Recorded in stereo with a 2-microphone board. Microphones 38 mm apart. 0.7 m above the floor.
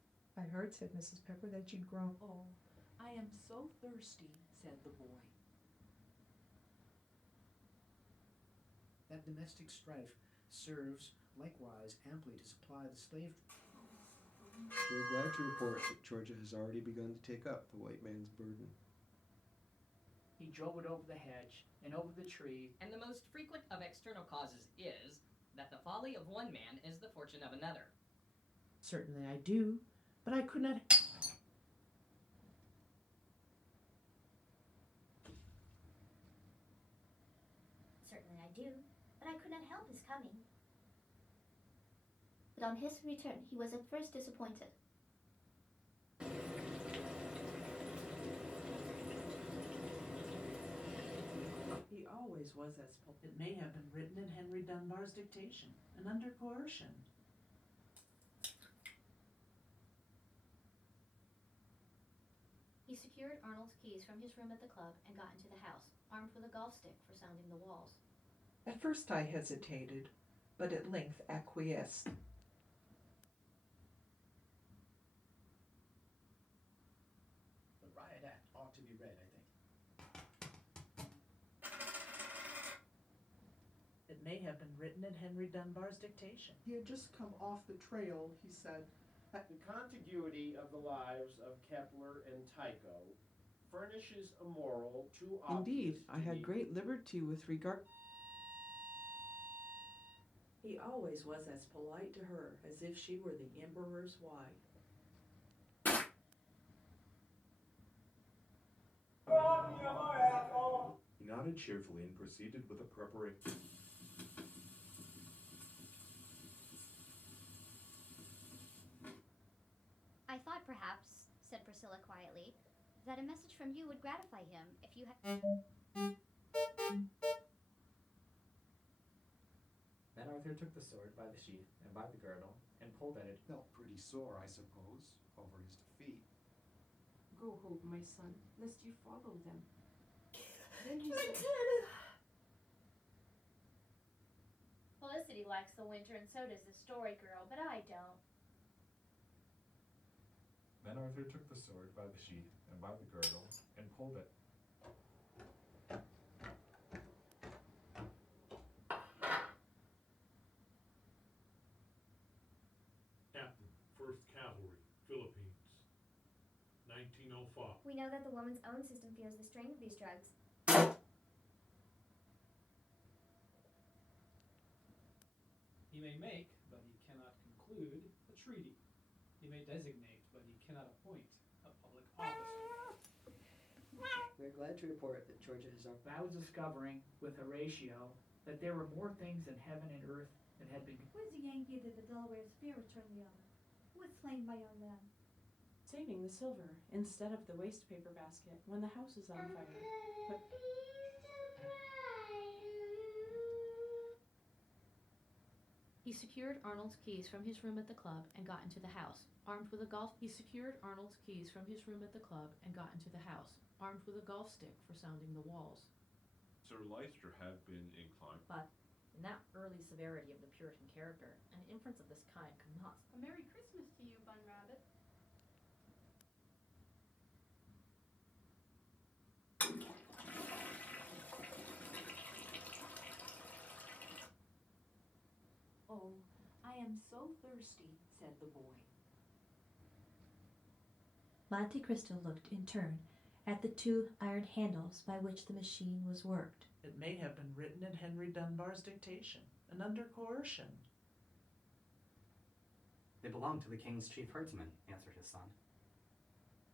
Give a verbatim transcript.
I heard, said Missus Pepper, that you'd grown. Oh, I am so thirsty, said the boy. That domestic strife serves likewise amply to supply the slave. We're glad to report that Georgia has already begun to take up the white man's burden. He drove it over the hedge and over the tree. And the most frequent of external causes is that the folly of one man is the fortune of another. Certainly I do, but I could not... Certainly I do, but I could not help his coming. But on his return, he was at first disappointed. He always was as... It may have been written in Henry Dunbar's dictation and under coercion. He secured Arnold's keys from his room at the club and got into the house, armed with a golf stick for sounding the walls. At first I hesitated, but at length acquiesced. The Riot Act ought to be read, I think. It may have been written in Henry Dunbar's dictation. He had just come off the trail, he said. The contiguity of the lives of Kepler and Tycho furnishes a moral too obvious. Indeed, I had great liberty with regard... He always was as polite to her as if she were the emperor's wife. He nodded cheerfully and proceeded with a preparation. I thought perhaps, said Priscilla quietly, that a message from you would gratify him if you had... Then Arthur took the sword by the sheath and by the girdle and pulled at it. Felt pretty sore, I suppose, over his defeat. Go home, my son, lest you follow them. Then he said... Felicity likes the winter and so does the story girl, but I don't. Then Arthur took the sword by the sheath and by the girdle and pulled it. Captain, First Cavalry, Philippines, nineteen oh five. We know that the woman's own system feels the strain of these drugs. He may make, but he cannot conclude, a treaty. He may designate, but he cannot appoint a public officer. We are glad to report that Georgia has... I was discovering, with Horatio, that there were more things in heaven and earth that had been... Who is the Yankee that the Delaware spear returned the honor? Who was slain by young men? Saving the silver instead of the waste paper basket when the house is on fire. But... He secured Arnold's keys from his room at the club and got into the house, armed with a golf... He secured Arnold's keys from his room at the club and got into the house, armed with a golf stick for sounding the walls. Sir Leicester had been inclined. But in that early severity of the Puritan character, an inference of this kind could not... A Merry Christmas to you, Bun Rabbit. Oh, I am so thirsty, said the boy. Monte Cristo looked in turn at the two iron handles by which the machine was worked. It may have been written in Henry Dunbar's dictation and under coercion. They belong to the king's chief herdsman, answered his son.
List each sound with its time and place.
0.4 s a woman speaking: 25° right (ahead or behind), 0.7 m
2.2 s a woman speaking: 20° right (ahead or behind), 1.1 m
9.1 s a man speaking: centre (ahead or behind), 0.8 m
13.5 s a chime: 70° left (ahead or behind), 2 m
14.9 s a man speaking: 5° left (ahead or behind), 0.6 m
20.4 s a man speaking: 25° left (ahead or behind), 1.3 m
22.8 s a man speaking: 5° left (ahead or behind), 0.9 m
28.8 s a woman speaking: 20° right (ahead or behind), 0.5 m
30.9 s breaking glass: 35° right (ahead or behind), 1.2 m
35.2 s a pop: 65° left (ahead or behind), 2 m
38.0 s a woman speaking: 50° right (ahead or behind), 1.8 m
42.6 s a woman speaking: 55° left (ahead or behind), 1.1 m
46.2 s frying: 30° right (ahead or behind), 1.1 m
51.9 s a woman speaking: 40° right (ahead or behind), 1.0 m
53.2 s a woman speaking: 65° left (ahead or behind), 1.4 m
58.0 s a crack: 55° right (ahead or behind), 1.0 m
62.9 s a woman speaking: 35° left (ahead or behind), 1.3 m
68.7 s a woman speaking: 60° right (ahead or behind), 1.1 m
72.1 s a thud: 70° left (ahead or behind), 0.7 m
77.8 s a man speaking: 25° right (ahead or behind), 1.1 m
80.0 s a zipper: 25° left (ahead or behind), 0.9 m
81.6 s a dropped coin: 60° right (ahead or behind), 1.7 m
84.1 s a woman speaking: 70° left (ahead or behind), 1.7 m
86.7 s a woman speaking: 10° right (ahead or behind), 1.3 m
89.5 s a man speaking: 45° right (ahead or behind), 1.5 m
95.5 s a woman speaking: 15° left (ahead or behind), 0.6 m
97.8 s a violin: 70° right (ahead or behind), 1.1 m
100.6 s a woman speaking: 70° right (ahead or behind), 1.5 m
105.8 s crushing: 75° left (ahead or behind), 1.2 m
109.3 s a shout: 40° left (ahead or behind), 1.5 m
111.2 s a man speaking: 70° left (ahead or behind), 1.6 m
113.4 s a running tap: 85° left, 1.6 m
120.3 s a woman speaking: 20° right (ahead or behind), 0.5 m
125.2 s an alarm: 30° left (ahead or behind), 1.9 m
130.1 s a man speaking: 65° right (ahead or behind), 1.9 m
133.5 s a man speaking: 5° left (ahead or behind), 0.8 m
137.3 s a woman speaking: 45° right (ahead or behind), 1.2 m
140.3 s a sneeze: 70° left (ahead or behind), 1.9 m
145.0 s a woman speaking: 55° left (ahead or behind), 2 m
150.8 s a man speaking: 65° right (ahead or behind), 2 m
153.2 s breaking glass: 60° right (ahead or behind), 1.1 m
154.8 s footsteps: 35° left (ahead or behind), 1.2 m; by 158.8 s 20° right (ahead or behind), 1.2 m
158.9 s dishes clattering: 60° right (ahead or behind), 1.1 m
163.3 s a man speaking: 60° left (ahead or behind), 2 m
167.8 s a woman speaking: 40° right (ahead or behind), 1.0 m
170.7 s a door slam: 35° right (ahead or behind), 1.4 m
175.9 s a man speaking: 60° left (ahead or behind), 1.6 m
182.2 s a cat meowing: 5° left (ahead or behind), 0.6 m
184.4 s a man speaking: 30° right (ahead or behind), 0.9 m
186.0 s a man speaking: 50° right (ahead or behind), 1.8 m
191.1 s a woman speaking: 60° right (ahead or behind), 1.4 m
195.9 s a woman speaking: 15° right (ahead or behind), 1.2 m
199.3 s singing: 5° left (ahead or behind), 1.0 m
206.1 s a woman speaking: 30° left (ahead or behind), 0.6 m
210.2 s a woman speaking: 5° left (ahead or behind), 0.6 m
216.6 s a man speaking: 20° left (ahead or behind), 0.9 m
218.5 s a woman speaking: 30° right (ahead or behind), 0.7 m
223.1 s a woman speaking: 55° left (ahead or behind), 1.8 m
229.6 s a toilet flushing: 50° left (ahead or behind), 0.5 m
235.9 s a woman speaking: 55° right (ahead or behind), 1.8 m
241.5 s a woman speaking: 30° right (ahead or behind), 0.7 m
246.8 s a woman speaking: 40° right (ahead or behind), 1.0 m
253.2 s a man speaking: 60° right (ahead or behind), 2 m